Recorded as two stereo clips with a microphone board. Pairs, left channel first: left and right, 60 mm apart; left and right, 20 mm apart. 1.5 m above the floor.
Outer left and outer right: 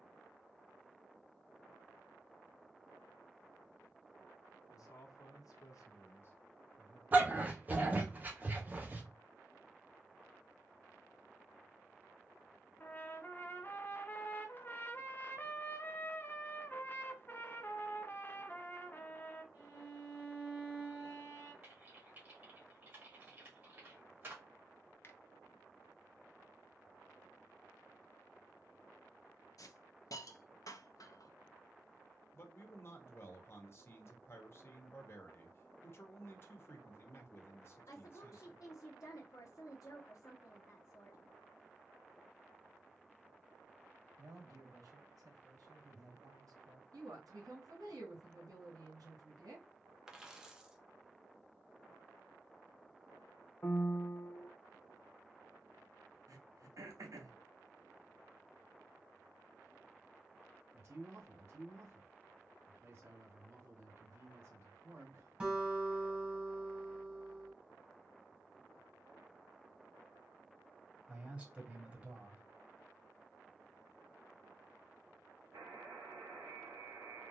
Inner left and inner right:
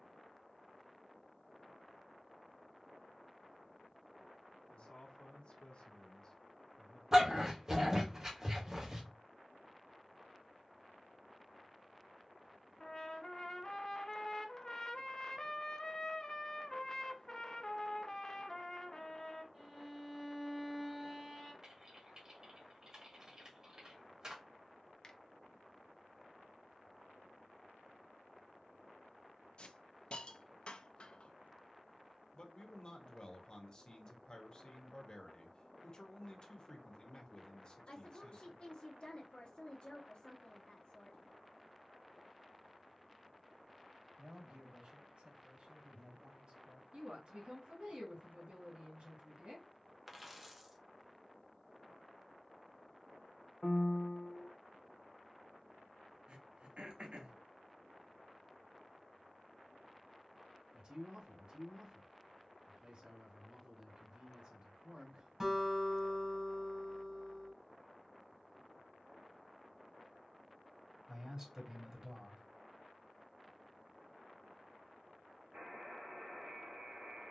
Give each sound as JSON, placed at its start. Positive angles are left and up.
{"t": 4.7, "sound": "a man speaking", "side_deg": 75, "distance_m": 1.2}
{"t": 7.1, "sound": "a dog barking", "side_deg": -25, "distance_m": 1.0}
{"t": 12.8, "sound": "a trumpet", "side_deg": 35, "distance_m": 0.6}
{"t": 19.5, "sound": "a violin", "side_deg": -35, "distance_m": 2.0}
{"t": 21.6, "sound": "typing on a keyboard", "side_deg": -35, "distance_m": 1.6}
{"t": 25.0, "sound": "a finger snap", "side_deg": 40, "distance_m": 0.7}
{"t": 29.6, "sound": "a hiss", "side_deg": 70, "distance_m": 0.6}
{"t": 32.3, "sound": "a man speaking", "side_deg": 45, "distance_m": 1.1}
{"t": 37.9, "sound": "a woman speaking", "side_deg": 70, "distance_m": 1.0}
{"t": 44.2, "sound": "a man speaking", "side_deg": -75, "distance_m": 1.9}
{"t": 46.9, "sound": "a woman speaking", "side_deg": -85, "distance_m": 2.0}
{"t": 50.1, "sound": "a dropped coin", "side_deg": -10, "distance_m": 0.8}
{"t": 53.6, "sound": "a piano", "side_deg": 35, "distance_m": 0.5}
{"t": 56.3, "sound": "throat clearing", "side_deg": -70, "distance_m": 0.8}
{"t": 60.7, "sound": "a man speaking", "side_deg": -50, "distance_m": 2.0}
{"t": 65.4, "sound": "a guitar", "side_deg": -20, "distance_m": 1.8}
{"t": 71.1, "sound": "a man speaking", "side_deg": -25, "distance_m": 1.4}
{"t": 75.5, "sound": "a buzzer", "side_deg": -65, "distance_m": 1.9}